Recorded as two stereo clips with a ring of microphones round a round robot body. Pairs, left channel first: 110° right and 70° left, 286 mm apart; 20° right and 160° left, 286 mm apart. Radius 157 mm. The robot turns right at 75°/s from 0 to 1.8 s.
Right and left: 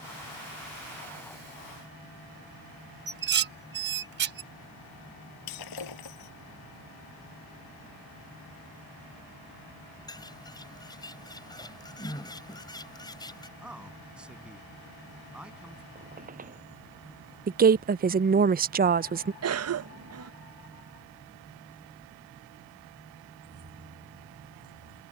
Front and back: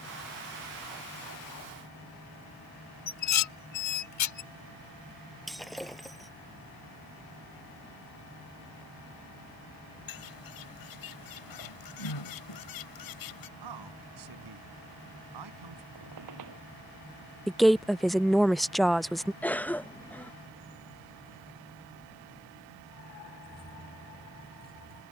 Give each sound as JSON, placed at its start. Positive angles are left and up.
{"t": 3.1, "sound": "dishes clattering", "azimuth_deg": 10}
{"t": 5.5, "sound": "breaking glass", "azimuth_deg": -110}
{"t": 10.1, "sound": "a bird", "azimuth_deg": -35}
{"t": 13.6, "sound": "a man speaking", "azimuth_deg": 155}
{"t": 15.9, "sound": "a squeak", "azimuth_deg": 130}
{"t": 17.5, "sound": "a woman speaking", "azimuth_deg": 65}
{"t": 19.4, "sound": "a cough", "azimuth_deg": 60}
{"t": 23.4, "sound": "keys jangling", "azimuth_deg": 40}